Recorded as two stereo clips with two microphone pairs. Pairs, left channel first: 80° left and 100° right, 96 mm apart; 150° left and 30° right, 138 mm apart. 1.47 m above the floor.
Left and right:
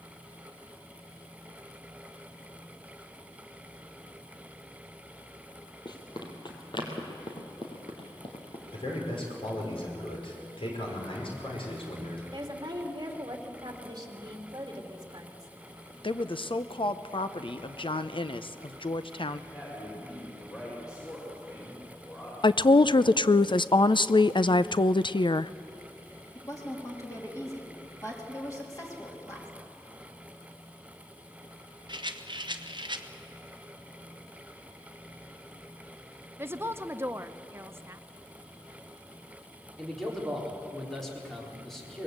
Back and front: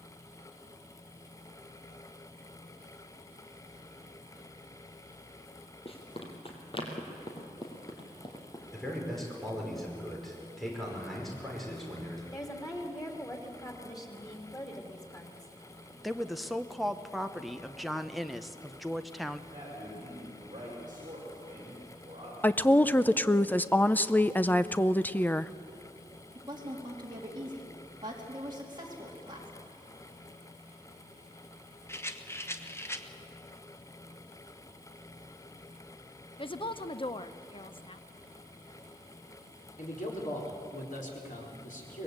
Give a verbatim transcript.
The very best qualities of goods take on the highest prices when you're... There's a fine and beautiful working proposition being floated in these parts. They were the so-called property of John Innes of Georgetown. I told her the truth as honestly as I have told it here. It was not altogether easy, but we were successful at last. There's a bolt on the door, Earl Snap. And the Guild of All would thus become the security.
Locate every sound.
5.8 s running footsteps: 110° left, 3 m; by 8.6 s 90° left, 4 m
8.7 s a man speaking: 60° left, 5 m
12.3 s a woman speaking: 150° right, 3 m
16.0 s a woman speaking: 60° left, 0.8 m
19.5 s a man speaking: 30° left, 5.5 m
22.4 s a woman speaking: 75° left, 0.5 m
26.4 s a woman speaking: 25° left, 3 m
31.9 s a rattle: 140° right, 1.0 m
36.4 s a woman speaking: 165° right, 0.7 m
39.8 s a man speaking: 165° left, 4 m